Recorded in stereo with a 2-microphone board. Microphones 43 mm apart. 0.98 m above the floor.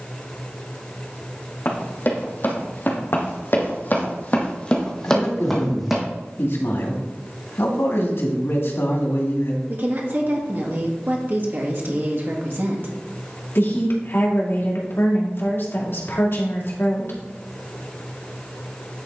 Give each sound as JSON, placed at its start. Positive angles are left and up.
{"t": 1.6, "sound": "running footsteps", "side_deg": 45, "distance_m": 3.0}
{"t": 3.1, "sound": "running footsteps", "side_deg": 60, "distance_m": 2.5}
{"t": 5.0, "sound": "a man speaking", "side_deg": 70, "distance_m": 1.9}
{"t": 9.7, "sound": "a woman speaking", "side_deg": -50, "distance_m": 1.6}
{"t": 13.6, "sound": "a woman speaking", "side_deg": 60, "distance_m": 2.5}